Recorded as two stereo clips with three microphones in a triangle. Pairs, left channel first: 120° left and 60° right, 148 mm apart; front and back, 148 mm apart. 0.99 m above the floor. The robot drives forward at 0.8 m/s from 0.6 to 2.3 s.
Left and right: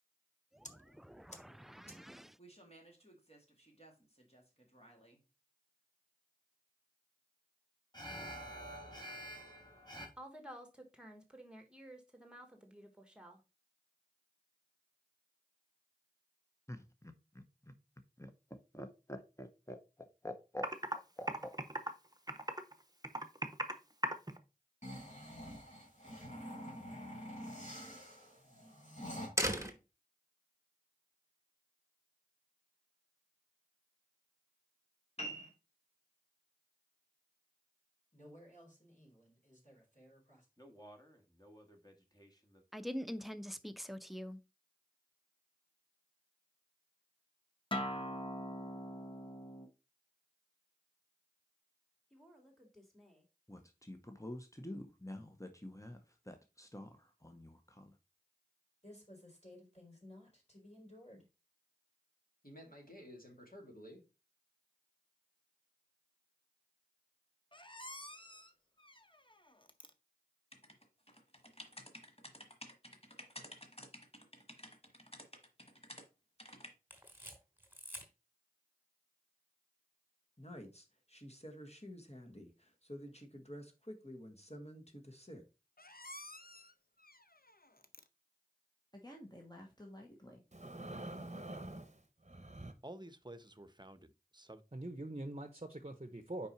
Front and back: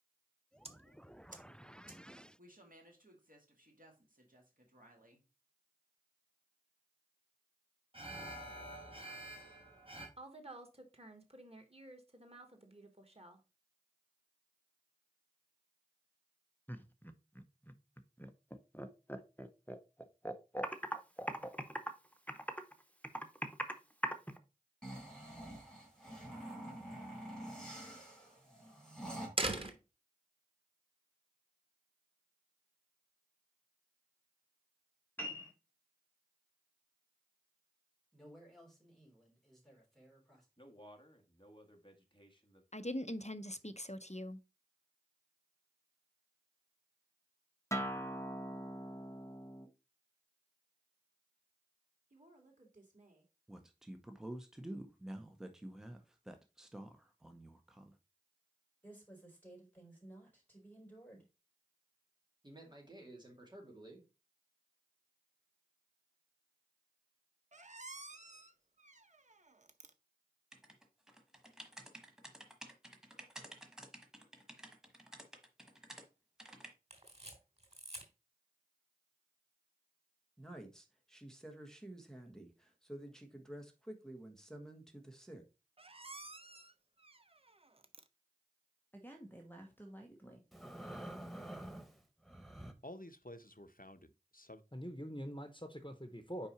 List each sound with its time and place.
0.7 s ticking: 140° left, 0.7 m; by 2.0 s 165° left, 1.6 m
2.4 s a woman speaking: 165° left, 2 m
7.9 s an alarm: 165° left, 1.6 m
10.2 s a woman speaking: 145° right, 1.4 m
16.7 s laughter: 65° left, 0.7 m
20.6 s typing on a keyboard: 65° right, 0.7 m
24.8 s snoring: 85° left, 3 m
29.4 s a door slam: 130° right, 1.0 m
35.2 s a piano: 75° left, 2.5 m
38.1 s a man speaking: 90° left, 3.5 m
40.6 s a man speaking: 55° left, 1.4 m
42.7 s a woman speaking: 30° left, 0.6 m
47.7 s a guitar: 70° left, 0.8 m
52.1 s a woman speaking: 150° right, 2 m
53.5 s a man speaking: 100° left, 0.7 m
58.8 s a woman speaking: 80° left, 4 m
62.4 s a man speaking: 120° left, 2.5 m
67.5 s a squeak: 170° left, 0.6 m
70.5 s writing: 95° left, 1.1 m
76.9 s a camera shutter: 135° right, 2.5 m
80.4 s a woman speaking: 85° left, 1.3 m
85.8 s a squeak: 130° left, 0.5 m
88.9 s a woman speaking: 70° left, 1.0 m
90.5 s breathing: 90° right, 0.8 m
92.8 s a man speaking: 5° right, 0.6 m
94.7 s a man speaking: 40° right, 0.6 m